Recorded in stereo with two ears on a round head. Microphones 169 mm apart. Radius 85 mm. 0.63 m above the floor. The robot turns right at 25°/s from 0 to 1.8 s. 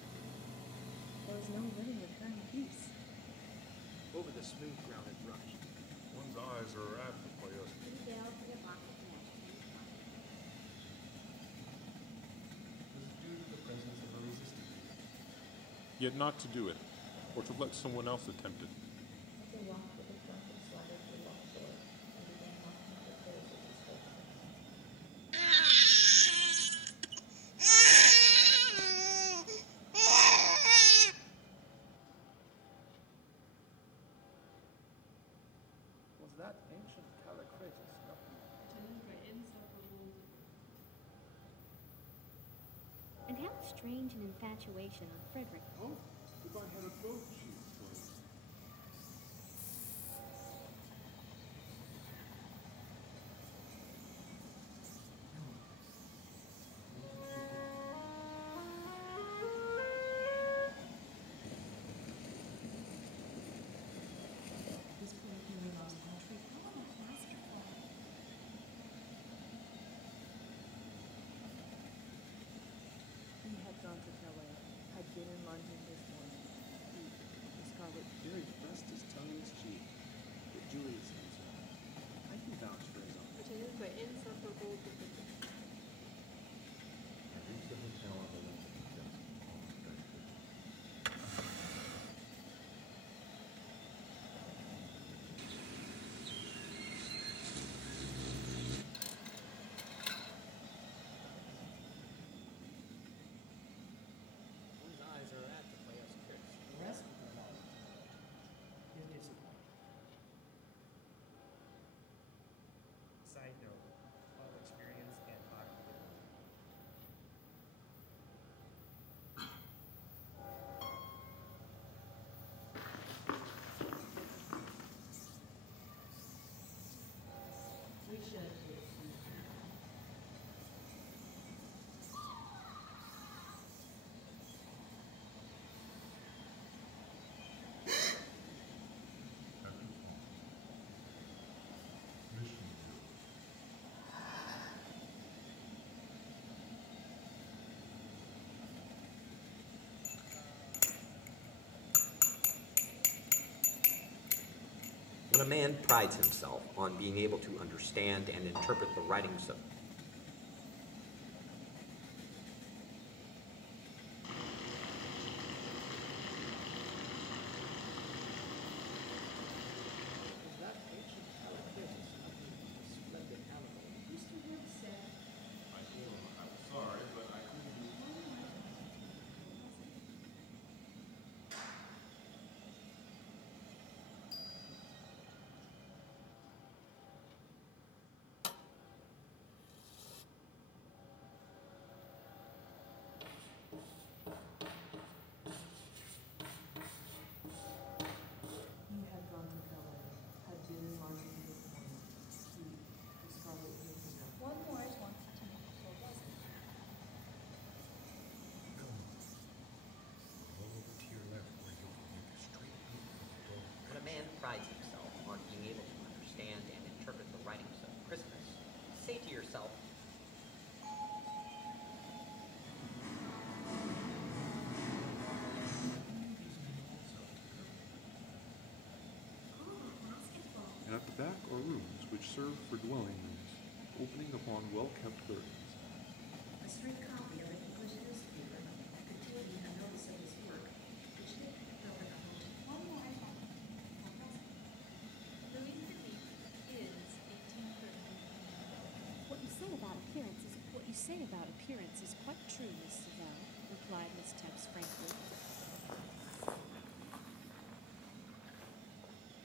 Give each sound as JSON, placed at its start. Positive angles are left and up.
{"t": 1.3, "sound": "a woman speaking", "side_deg": 25, "distance_m": 1.3}
{"t": 4.1, "sound": "a man speaking", "side_deg": 5, "distance_m": 1.3}
{"t": 6.1, "sound": "a man speaking", "side_deg": 0, "distance_m": 2.0}
{"t": 7.8, "sound": "a woman speaking", "side_deg": -45, "distance_m": 1.7}
{"t": 12.9, "sound": "a man speaking", "side_deg": -50, "distance_m": 3.5}
{"t": 16.0, "sound": "a man speaking", "side_deg": 25, "distance_m": 0.6}
{"t": 19.4, "sound": "a woman speaking", "side_deg": 30, "distance_m": 3.0}
{"t": 25.3, "sound": "a baby crying", "side_deg": -35, "distance_m": 0.5}
{"t": 36.2, "sound": "a man speaking", "side_deg": -15, "distance_m": 1.2}
{"t": 38.6, "sound": "a woman speaking", "side_deg": 40, "distance_m": 5.0}
{"t": 43.3, "sound": "a woman speaking", "side_deg": -35, "distance_m": 0.8}
{"t": 45.8, "sound": "a man speaking", "side_deg": -35, "distance_m": 1.8}
{"t": 49.5, "sound": "a hiss", "side_deg": 60, "distance_m": 4.0}
{"t": 55.3, "sound": "a man speaking", "side_deg": 0, "distance_m": 6.5}
{"t": 57.0, "sound": "a flute", "side_deg": 25, "distance_m": 2.0}
{"t": 61.4, "sound": "boiling", "side_deg": 50, "distance_m": 4.0}
{"t": 64.9, "sound": "a woman speaking", "side_deg": -35, "distance_m": 6.0}
{"t": 66.5, "sound": "a woman speaking", "side_deg": -50, "distance_m": 4.0}
{"t": 73.4, "sound": "a woman speaking", "side_deg": 0, "distance_m": 0.8}
{"t": 78.2, "sound": "a man speaking", "side_deg": 35, "distance_m": 1.3}
{"t": 83.3, "sound": "a woman speaking", "side_deg": 5, "distance_m": 2.0}
{"t": 85.4, "sound": "a microwave", "side_deg": 15, "distance_m": 6.0}
{"t": 87.3, "sound": "a man speaking", "side_deg": -25, "distance_m": 2.5}
{"t": 91.0, "sound": "a drawer", "side_deg": -65, "distance_m": 0.7}
{"t": 95.4, "sound": "a bird", "side_deg": -60, "distance_m": 1.1}
{"t": 98.9, "sound": "a dropped coin", "side_deg": 5, "distance_m": 1.1}
{"t": 104.8, "sound": "a man speaking", "side_deg": -30, "distance_m": 1.7}
{"t": 106.7, "sound": "a man speaking", "side_deg": -40, "distance_m": 4.0}
{"t": 113.2, "sound": "a man speaking", "side_deg": 50, "distance_m": 3.5}
{"t": 119.4, "sound": "a cough", "side_deg": 70, "distance_m": 7.5}
{"t": 120.8, "sound": "a piano", "side_deg": 40, "distance_m": 6.5}
{"t": 122.8, "sound": "running footsteps", "side_deg": 65, "distance_m": 5.0}
{"t": 128.1, "sound": "a woman speaking", "side_deg": 25, "distance_m": 5.0}
{"t": 132.1, "sound": "laughter", "side_deg": 10, "distance_m": 7.0}
{"t": 137.9, "sound": "a gasp", "side_deg": -50, "distance_m": 1.9}
{"t": 139.6, "sound": "a man speaking", "side_deg": -70, "distance_m": 4.0}
{"t": 143.8, "sound": "breathing", "side_deg": 25, "distance_m": 5.0}
{"t": 150.1, "sound": "a bicycle bell", "side_deg": 15, "distance_m": 2.0}
{"t": 155.3, "sound": "a man speaking", "side_deg": -15, "distance_m": 2.0}
{"t": 158.6, "sound": "a piano", "side_deg": 20, "distance_m": 8.0}
{"t": 164.2, "sound": "boiling", "side_deg": 80, "distance_m": 6.5}
{"t": 170.4, "sound": "a man speaking", "side_deg": -40, "distance_m": 2.0}
{"t": 174.1, "sound": "a woman speaking", "side_deg": -25, "distance_m": 6.0}
{"t": 175.7, "sound": "a man speaking", "side_deg": 70, "distance_m": 6.0}
{"t": 178.0, "sound": "a woman speaking", "side_deg": 50, "distance_m": 7.0}
{"t": 181.5, "sound": "a clap", "side_deg": -25, "distance_m": 8.5}
{"t": 184.3, "sound": "a bicycle bell", "side_deg": 45, "distance_m": 8.0}
{"t": 188.4, "sound": "a thud", "side_deg": 30, "distance_m": 0.9}
{"t": 193.2, "sound": "writing", "side_deg": -25, "distance_m": 6.5}
{"t": 198.9, "sound": "a woman speaking", "side_deg": -15, "distance_m": 4.5}
{"t": 204.4, "sound": "a woman speaking", "side_deg": 30, "distance_m": 3.5}
{"t": 208.7, "sound": "a man speaking", "side_deg": -60, "distance_m": 2.0}
{"t": 213.9, "sound": "a man speaking", "side_deg": -5, "distance_m": 3.0}
{"t": 220.8, "sound": "a bell", "side_deg": -35, "distance_m": 5.5}
{"t": 222.6, "sound": "singing", "side_deg": 15, "distance_m": 6.0}
{"t": 226.1, "sound": "a man speaking", "side_deg": -30, "distance_m": 4.5}
{"t": 229.5, "sound": "a woman speaking", "side_deg": -65, "distance_m": 2.5}
{"t": 230.8, "sound": "a man speaking", "side_deg": 50, "distance_m": 1.2}
{"t": 236.6, "sound": "a woman speaking", "side_deg": 60, "distance_m": 10.0}
{"t": 242.6, "sound": "a woman speaking", "side_deg": 35, "distance_m": 5.5}
{"t": 245.5, "sound": "a woman speaking", "side_deg": 65, "distance_m": 3.0}
{"t": 249.3, "sound": "a woman speaking", "side_deg": 15, "distance_m": 1.0}
{"t": 250.7, "sound": "a woman speaking", "side_deg": -40, "distance_m": 0.6}
{"t": 254.8, "sound": "footsteps", "side_deg": 65, "distance_m": 1.9}